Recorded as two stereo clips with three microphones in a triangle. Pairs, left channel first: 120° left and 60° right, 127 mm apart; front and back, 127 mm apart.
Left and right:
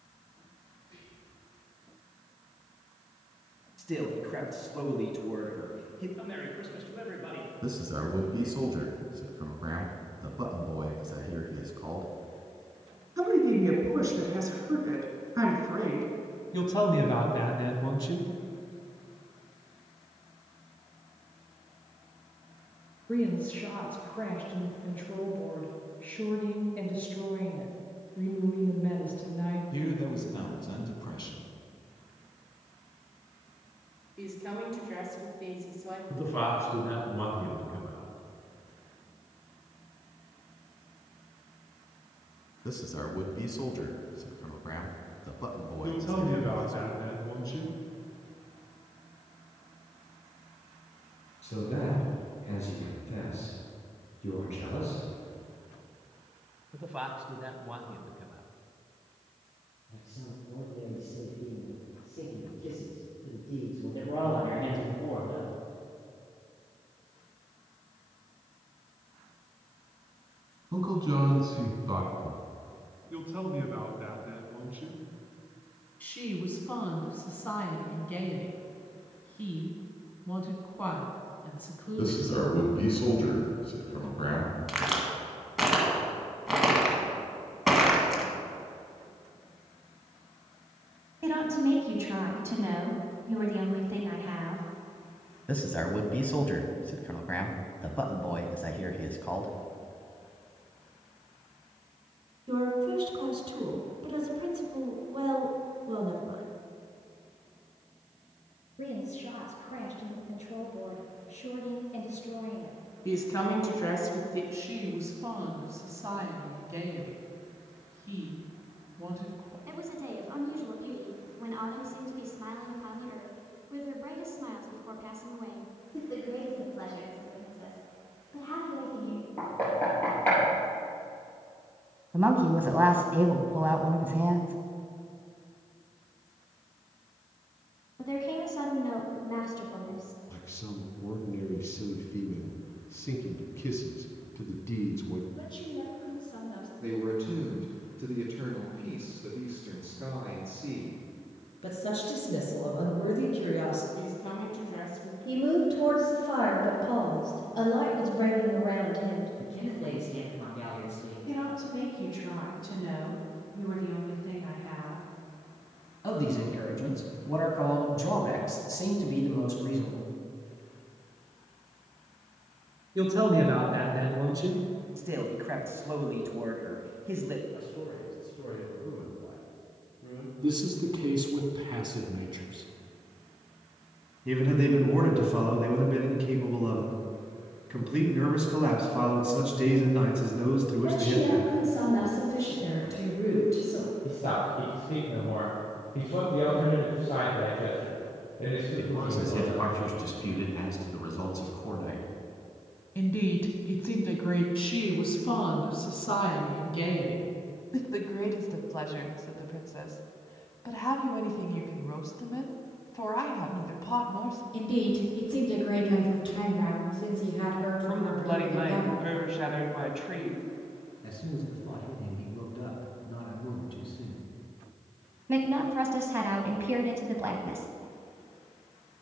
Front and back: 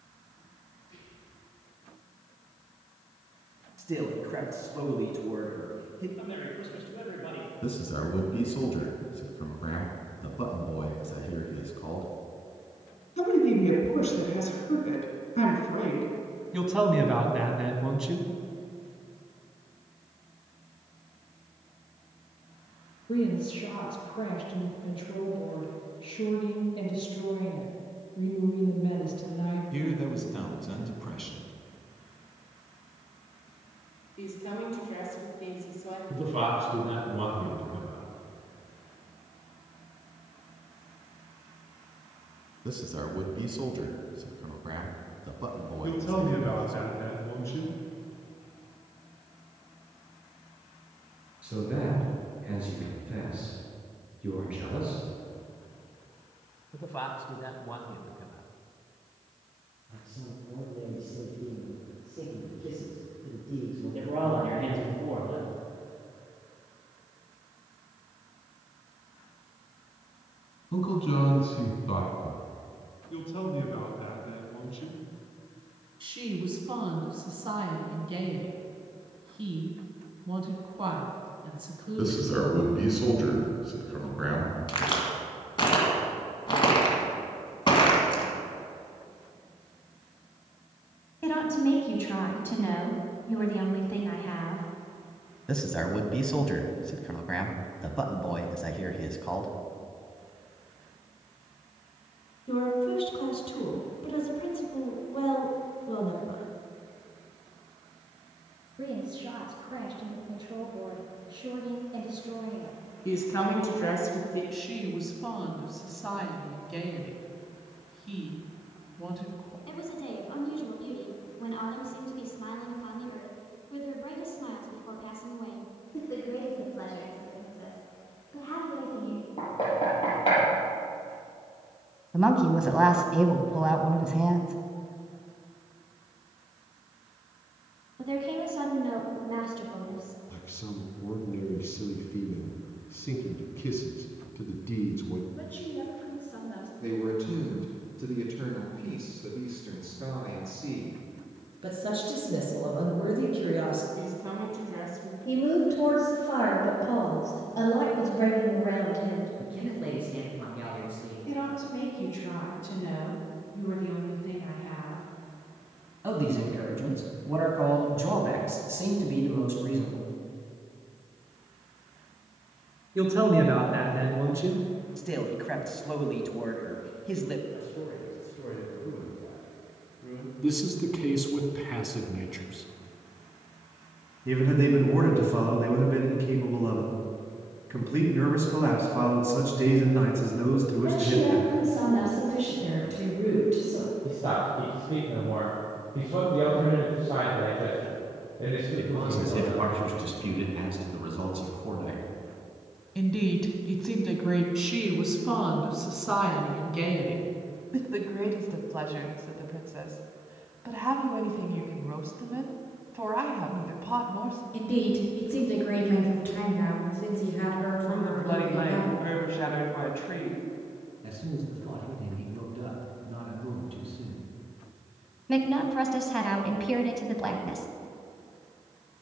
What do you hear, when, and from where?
0.8 s whispering: 60° left, 4.5 m
3.8 s a man speaking: 150° right, 1.4 m
6.2 s a man speaking: 35° left, 3.5 m
7.6 s a man speaking: 15° right, 2 m
13.2 s a woman speaking: 5° left, 2.5 m
16.5 s a man speaking: 100° left, 1.5 m
23.1 s a woman speaking: 45° left, 3 m
29.7 s a man speaking: 85° left, 2 m
34.2 s a woman speaking: 30° left, 3.5 m
36.1 s a man speaking: 175° right, 3 m
42.6 s a man speaking: 160° left, 1.3 m
45.8 s a man speaking: 65° left, 3 m
51.4 s a man speaking: 100° left, 4.5 m
56.7 s a man speaking: straight ahead, 1.0 m
59.9 s a man speaking: 115° left, 4 m
63.9 s a man speaking: 160° left, 3.5 m
70.7 s a man speaking: 15° right, 2 m
73.1 s a man speaking: 10° left, 1.9 m
76.0 s a woman speaking: 170° right, 1.9 m
82.0 s a man speaking: 90° left, 3 m
84.7 s a crack: 30° left, 1.8 m
91.2 s a woman speaking: 40° right, 1.6 m
95.5 s a man speaking: 70° left, 1.0 m
102.5 s a woman speaking: 20° right, 1.7 m
108.8 s a woman speaking: 130° left, 2.5 m
113.0 s a woman speaking: 60° left, 2.5 m
114.5 s a woman speaking: 90° right, 1.7 m
119.7 s a woman speaking: straight ahead, 1.9 m
125.9 s a woman speaking: 60° left, 2.5 m
129.4 s knocking: 45° left, 4 m
132.1 s a woman speaking: 105° right, 1.1 m
138.0 s a woman speaking: 160° left, 2 m
140.3 s a man speaking: 60° left, 1.4 m
145.4 s a woman speaking: 75° left, 3 m
146.8 s a man speaking: 125° right, 1.9 m
151.6 s a woman speaking: 140° left, 3 m
153.9 s a woman speaking: 130° left, 1.5 m
155.2 s a woman speaking: 65° left, 4 m
159.4 s a man speaking: 100° left, 2.5 m
161.3 s a woman speaking: 65° left, 3.5 m
166.0 s a man speaking: 135° left, 1.8 m
172.9 s a man speaking: 115° right, 1.9 m
175.0 s a man speaking: 80° right, 1.2 m
177.5 s a man speaking: 70° left, 3.5 m
180.4 s a man speaking: 90° right, 1.4 m
184.2 s a man speaking: 135° right, 1.8 m
190.8 s a woman speaking: 175° left, 3 m
194.0 s a man speaking: 130° left, 3.5 m
198.8 s a man speaking: 170° left, 2.5 m
202.9 s a woman speaking: 80° left, 1.1 m
204.6 s a woman speaking: 95° left, 2.0 m
207.7 s a woman speaking: 135° left, 1.1 m
214.5 s a woman speaking: 70° left, 3.5 m
217.9 s a woman speaking: 15° left, 1.6 m
221.0 s a man speaking: 160° left, 3 m
225.3 s a woman speaking: 90° right, 1.1 m